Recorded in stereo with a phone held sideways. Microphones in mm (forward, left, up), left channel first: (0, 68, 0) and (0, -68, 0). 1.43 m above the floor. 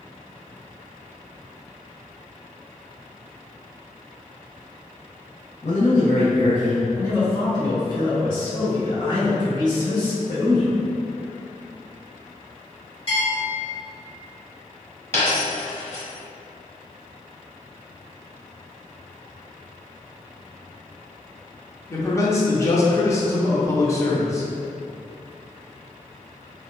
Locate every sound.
5.6 s a man speaking: 60° left (ahead or behind), 1.3 m
6.9 s a man speaking: 30° left (ahead or behind), 1.5 m
13.1 s a bell: 40° left (ahead or behind), 0.9 m
15.1 s a dropped coin: 20° left (ahead or behind), 1.4 m
21.9 s a man speaking: 20° left (ahead or behind), 0.6 m